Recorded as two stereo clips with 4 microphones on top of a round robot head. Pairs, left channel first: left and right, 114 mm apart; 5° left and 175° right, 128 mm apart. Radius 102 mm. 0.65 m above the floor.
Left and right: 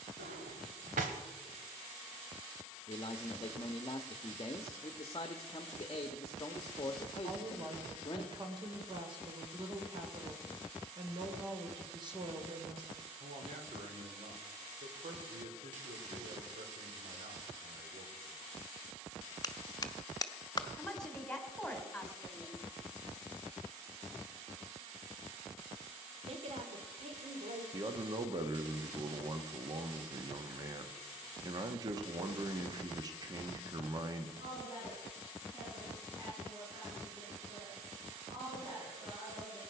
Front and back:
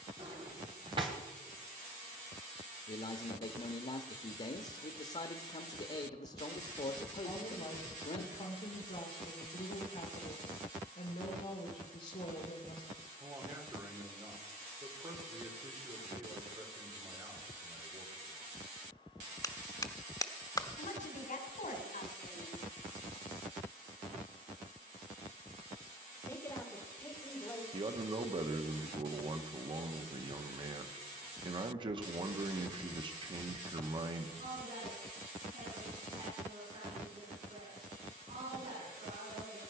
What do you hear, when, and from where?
0.2 s a drawer: 115° right, 1.2 m
2.9 s a man speaking: 40° left, 1.0 m
7.2 s a woman speaking: 40° right, 2.5 m
13.2 s a man speaking: 115° right, 2.5 m
19.4 s a clap: 55° left, 1.0 m
20.8 s a woman speaking: 5° left, 3 m
26.2 s a woman speaking: 70° right, 2.5 m
27.7 s a man speaking: 135° right, 1.1 m
34.4 s a woman speaking: 155° right, 9.5 m